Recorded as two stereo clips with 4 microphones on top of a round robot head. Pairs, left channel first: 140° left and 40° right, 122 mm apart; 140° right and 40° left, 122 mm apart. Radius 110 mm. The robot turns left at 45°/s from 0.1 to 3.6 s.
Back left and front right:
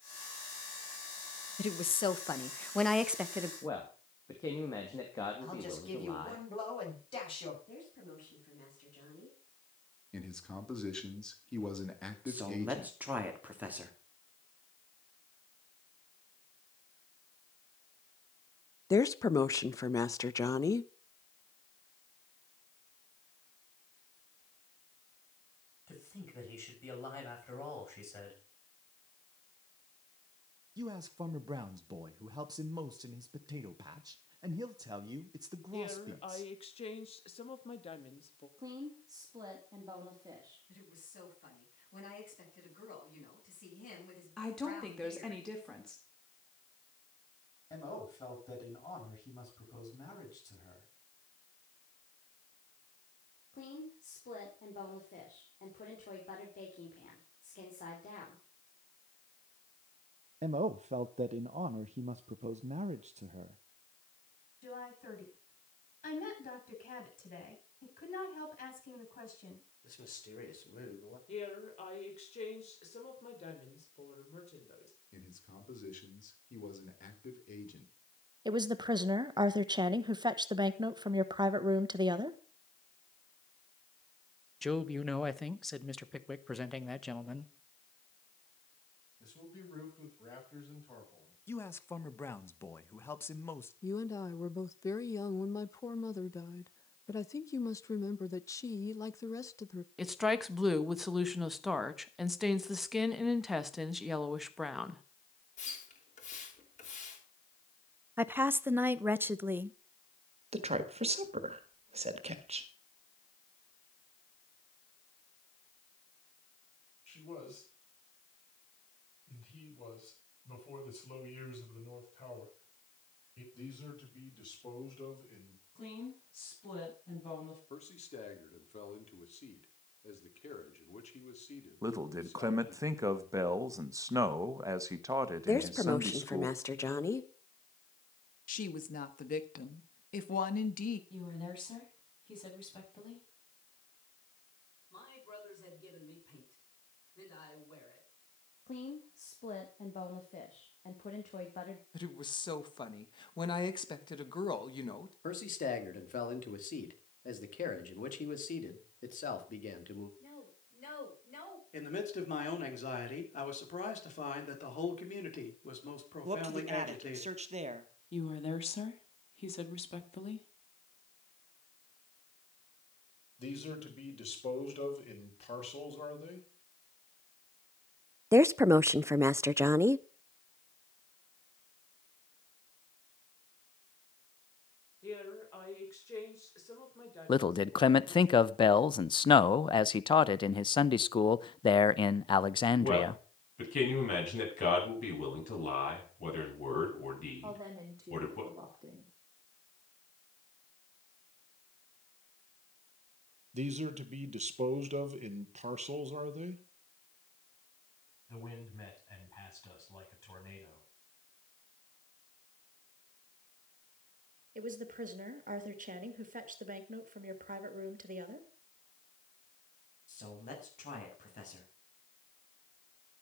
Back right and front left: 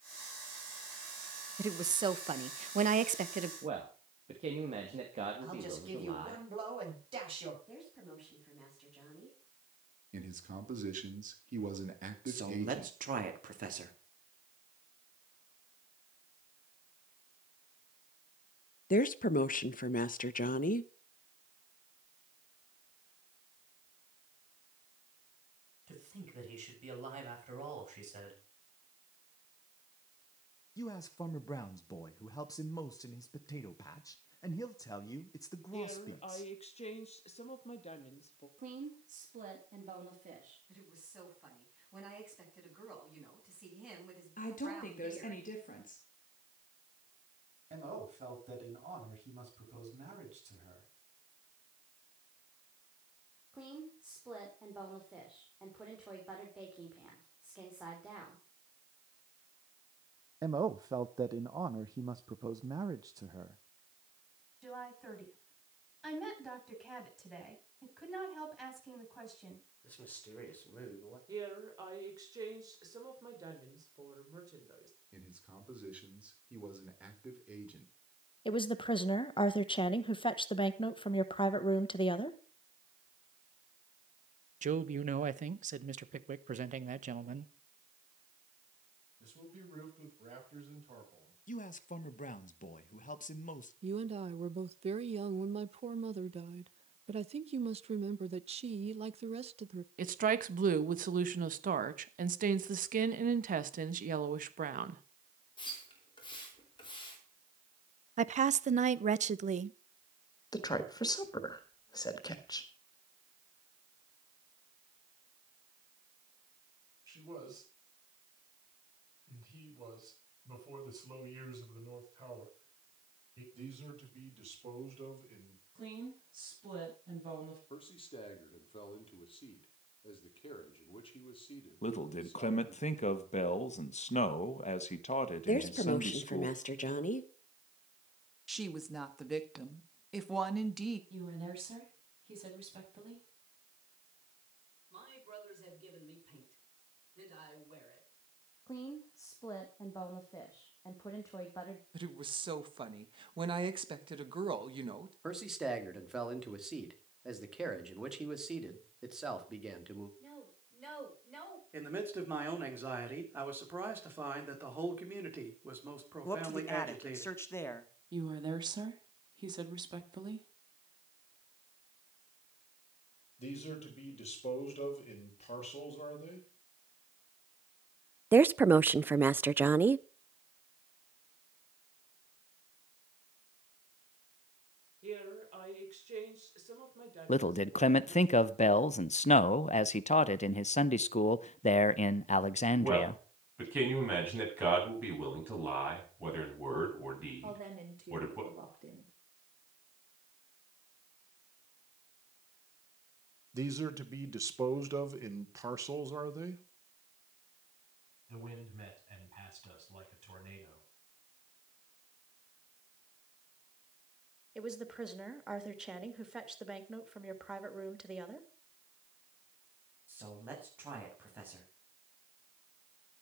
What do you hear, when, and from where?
1.6 s a woman speaking: 110° left, 1.0 m; by 3.5 s 25° left, 1.0 m
3.6 s a man speaking: 75° left, 2.5 m
5.4 s a man speaking: 90° left, 7 m
7.7 s a woman speaking: 130° left, 7.5 m
10.1 s a man speaking: 55° left, 3 m
12.3 s a man speaking: 40° left, 3 m
18.9 s a woman speaking: 155° right, 0.7 m
25.9 s a man speaking: 70° left, 7.5 m
30.8 s a man speaking: 85° right, 1.0 m
35.7 s a woman speaking: straight behind, 2 m
38.6 s a woman speaking: 25° left, 3 m
40.7 s a woman speaking: 125° left, 9 m
44.4 s a woman speaking: 135° right, 2.5 m
47.7 s a man speaking: 80° left, 9.5 m
53.5 s a woman speaking: 125° left, 4 m
60.4 s a man speaking: 20° right, 0.7 m
64.6 s a woman speaking: 130° left, 9 m
69.8 s a man speaking: 140° left, 5 m
71.3 s a woman speaking: 105° left, 4.5 m
75.1 s a man speaking: 120° left, 3 m
78.5 s a woman speaking: 95° right, 1.2 m
84.6 s a man speaking: 50° left, 1.1 m
89.2 s a man speaking: 80° left, 6.5 m
91.5 s a man speaking: 150° right, 1.1 m
93.8 s a woman speaking: 75° left, 0.9 m
100.0 s a woman speaking: 50° left, 1.2 m
105.6 s a splash: 165° left, 5 m
108.2 s a woman speaking: 30° left, 0.8 m
110.5 s a woman speaking: 80° right, 1.7 m
117.1 s a man speaking: 100° left, 9.5 m
123.5 s a man speaking: 80° left, 7.5 m
125.8 s a woman speaking: 90° left, 8.5 m
127.7 s a man speaking: 170° left, 3.5 m
131.8 s a man speaking: 105° right, 1.2 m
135.5 s a woman speaking: 150° right, 1.3 m
138.5 s a woman speaking: 130° left, 1.3 m
141.1 s a woman speaking: 85° left, 6.5 m
144.9 s a man speaking: 85° left, 9.5 m
148.7 s a woman speaking: 155° left, 2 m
151.9 s a woman speaking: 90° left, 1.7 m
155.2 s a man speaking: 125° left, 2.5 m
160.2 s a woman speaking: 130° left, 8 m
161.7 s a man speaking: 115° left, 3.5 m
166.2 s a man speaking: 70° right, 1.5 m
168.1 s a woman speaking: 95° left, 1.9 m
173.4 s a man speaking: straight behind, 4.5 m
178.3 s a woman speaking: 10° right, 0.5 m
185.0 s a woman speaking: 75° left, 5.5 m
187.3 s a man speaking: 170° right, 0.6 m
192.8 s a man speaking: 115° left, 8.5 m
197.4 s a woman speaking: 25° left, 3 m
203.5 s a man speaking: 25° right, 1.6 m
208.3 s a man speaking: 75° left, 8.5 m
214.6 s a woman speaking: 45° right, 2 m
220.1 s a man speaking: 115° left, 7 m